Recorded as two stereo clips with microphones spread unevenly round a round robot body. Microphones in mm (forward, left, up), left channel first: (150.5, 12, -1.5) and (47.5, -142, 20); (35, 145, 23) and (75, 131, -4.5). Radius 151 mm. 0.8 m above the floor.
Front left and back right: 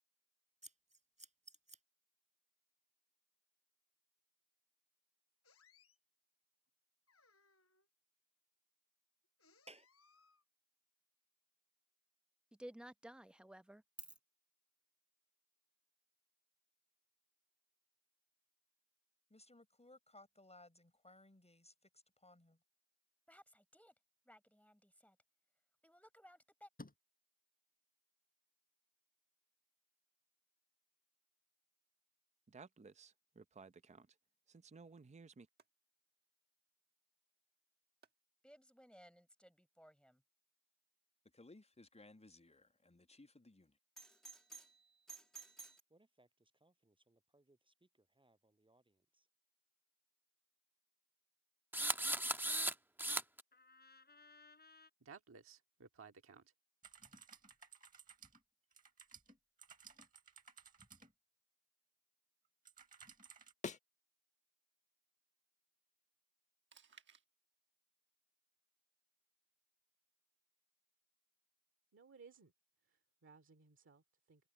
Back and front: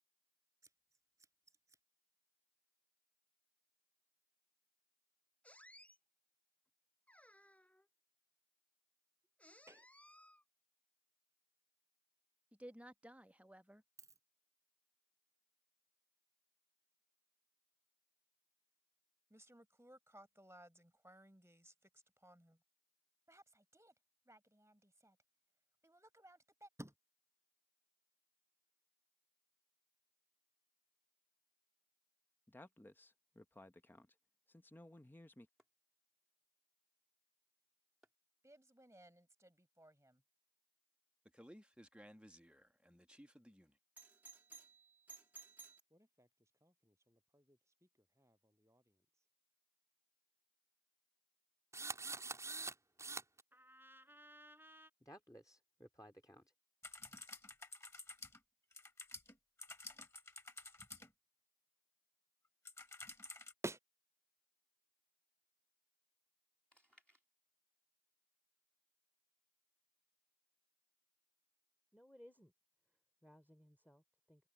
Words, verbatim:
She did not die, however. Mister McClure caught the lad's inquiring gaze fixed upon him. Perhaps I did, Raggedy Andy said. We will look around the bed. Doubtless, replied the Count, since no one hears me. Bibbs went in and stood before him. The Caliph is Grand Vizier and the chief of the unit. What effect does confidence on the part of the speaker have on the audience? Doubtless, replied the Count. No, it isn't, rousing himself to think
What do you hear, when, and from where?
0.6 s scissors: 70° right
5.4 s a squeak: 110° left
9.7 s a clap: 65° right
12.5 s a woman speaking: 35° right
14.0 s a dropped coin: 50° right
19.3 s a woman speaking: straight ahead
23.3 s a woman speaking: 25° right
26.8 s a thud: 10° left
32.5 s a man speaking: 120° right
35.6 s chopping: 90° right
38.4 s a woman speaking: 30° right
41.2 s a man speaking: 10° left
44.0 s a doorbell: 30° right
45.9 s a man speaking: 60° right
51.7 s a drill: 40° right
53.5 s a trumpet: 20° left
55.0 s a man speaking: 135° right
56.8 s typing on a keyboard: 170° left
63.6 s a thud: 20° left
66.7 s chewing: 105° right
71.9 s a woman speaking: 110° right